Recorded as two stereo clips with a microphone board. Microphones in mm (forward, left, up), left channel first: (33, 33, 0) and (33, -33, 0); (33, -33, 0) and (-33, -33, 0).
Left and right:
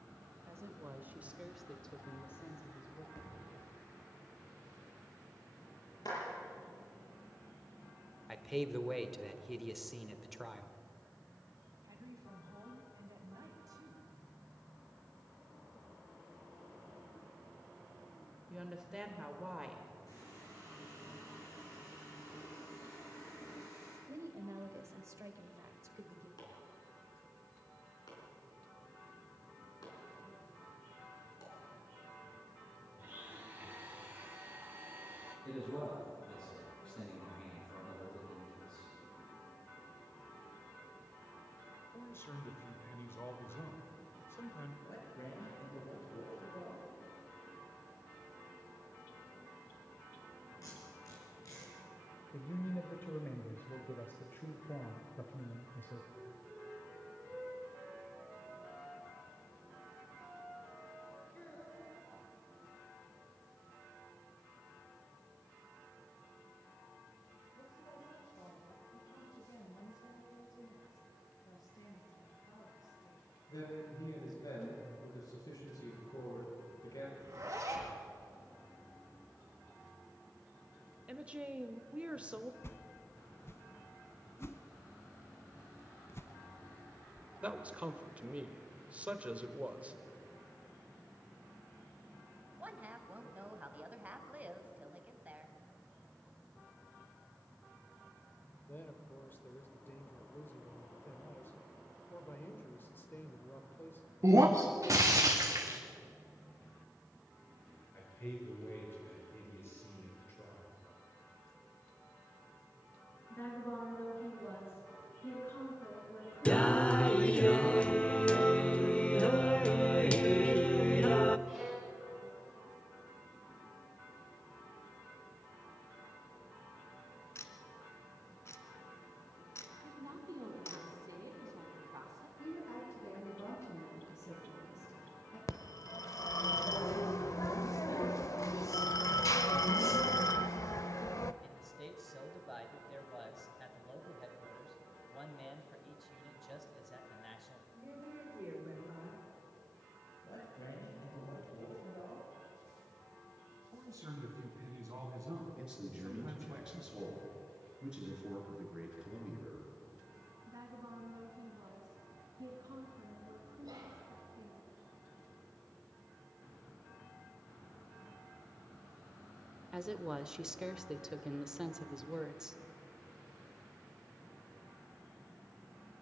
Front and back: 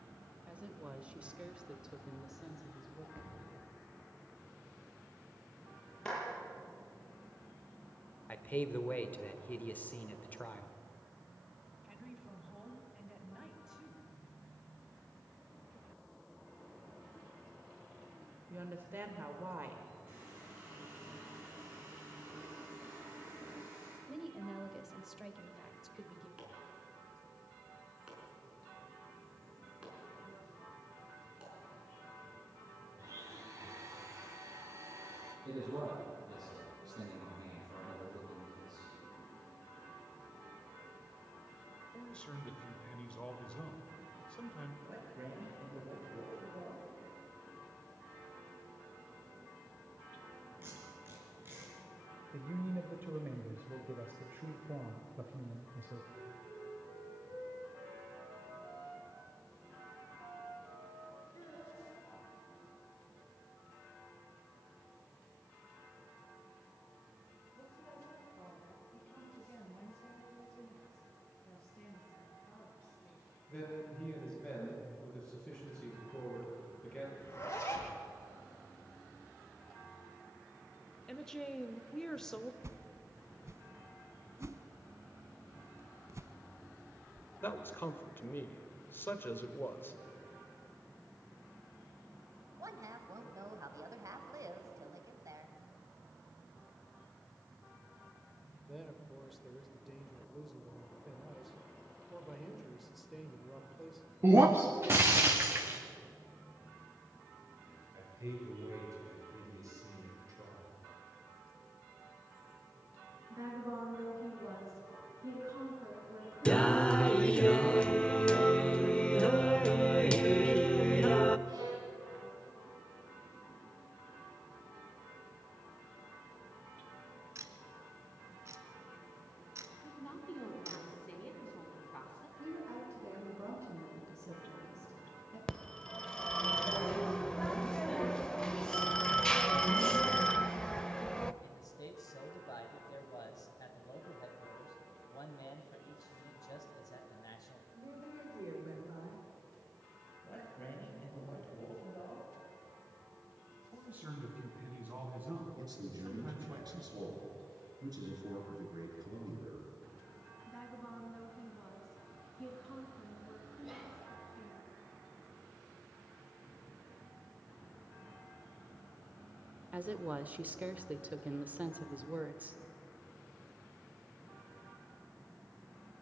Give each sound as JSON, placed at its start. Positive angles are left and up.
{"t": 0.5, "sound": "a woman speaking", "azimuth_deg": -110, "distance_m": 1.7}
{"t": 3.1, "sound": "a thud", "azimuth_deg": 120, "distance_m": 7.0}
{"t": 6.0, "sound": "a clap", "azimuth_deg": 80, "distance_m": 9.0}
{"t": 8.3, "sound": "a man speaking", "azimuth_deg": -5, "distance_m": 1.2}
{"t": 11.8, "sound": "a woman speaking", "azimuth_deg": -100, "distance_m": 3.0}
{"t": 18.5, "sound": "a woman speaking", "azimuth_deg": -160, "distance_m": 1.3}
{"t": 20.1, "sound": "a running tap", "azimuth_deg": 120, "distance_m": 7.0}
{"t": 24.1, "sound": "a woman speaking", "azimuth_deg": -95, "distance_m": 1.5}
{"t": 26.4, "sound": "chopping", "azimuth_deg": 105, "distance_m": 5.0}
{"t": 33.0, "sound": "a blender", "azimuth_deg": -145, "distance_m": 3.0}
{"t": 35.5, "sound": "a man speaking", "azimuth_deg": 170, "distance_m": 4.5}
{"t": 41.9, "sound": "a man speaking", "azimuth_deg": 65, "distance_m": 1.7}
{"t": 44.8, "sound": "a man speaking", "azimuth_deg": 125, "distance_m": 6.5}
{"t": 50.6, "sound": "tape being pulled", "azimuth_deg": 125, "distance_m": 6.0}
{"t": 52.3, "sound": "a man speaking", "azimuth_deg": 135, "distance_m": 1.3}
{"t": 56.1, "sound": "a flute", "azimuth_deg": -170, "distance_m": 6.0}
{"t": 61.3, "sound": "a child speaking", "azimuth_deg": 30, "distance_m": 3.5}
{"t": 67.5, "sound": "a woman speaking", "azimuth_deg": 75, "distance_m": 6.0}
{"t": 73.5, "sound": "a man speaking", "azimuth_deg": 80, "distance_m": 7.0}
{"t": 77.2, "sound": "a zipper", "azimuth_deg": -50, "distance_m": 3.0}
{"t": 81.1, "sound": "a woman speaking", "azimuth_deg": -65, "distance_m": 0.8}
{"t": 82.6, "sound": "a whoosh", "azimuth_deg": 140, "distance_m": 0.6}
{"t": 87.4, "sound": "a man speaking", "azimuth_deg": -35, "distance_m": 1.3}
{"t": 92.6, "sound": "a woman speaking", "azimuth_deg": -150, "distance_m": 1.8}
{"t": 98.7, "sound": "a man speaking", "azimuth_deg": 95, "distance_m": 1.3}
{"t": 104.2, "sound": "breaking glass", "azimuth_deg": -125, "distance_m": 2.5}
{"t": 107.9, "sound": "a man speaking", "azimuth_deg": 145, "distance_m": 8.5}
{"t": 113.3, "sound": "a woman speaking", "azimuth_deg": 145, "distance_m": 5.5}
{"t": 116.5, "sound": "singing", "azimuth_deg": 45, "distance_m": 0.6}
{"t": 121.5, "sound": "a violin", "azimuth_deg": -175, "distance_m": 5.0}
{"t": 127.3, "sound": "ticking", "azimuth_deg": 135, "distance_m": 1.1}
{"t": 129.8, "sound": "a woman speaking", "azimuth_deg": -70, "distance_m": 4.0}
{"t": 132.4, "sound": "a woman speaking", "azimuth_deg": 135, "distance_m": 5.5}
{"t": 135.5, "sound": "a phone ringing", "azimuth_deg": 75, "distance_m": 0.6}
{"t": 141.4, "sound": "a man speaking", "azimuth_deg": 5, "distance_m": 2.5}
{"t": 147.7, "sound": "a woman speaking", "azimuth_deg": -150, "distance_m": 5.5}
{"t": 150.2, "sound": "a man speaking", "azimuth_deg": 65, "distance_m": 7.5}
{"t": 153.7, "sound": "a man speaking", "azimuth_deg": -125, "distance_m": 3.5}
{"t": 155.6, "sound": "a man speaking", "azimuth_deg": -165, "distance_m": 6.0}
{"t": 160.5, "sound": "a woman speaking", "azimuth_deg": -85, "distance_m": 3.5}
{"t": 163.6, "sound": "whispering", "azimuth_deg": -95, "distance_m": 2.5}
{"t": 169.7, "sound": "a woman speaking", "azimuth_deg": -155, "distance_m": 0.9}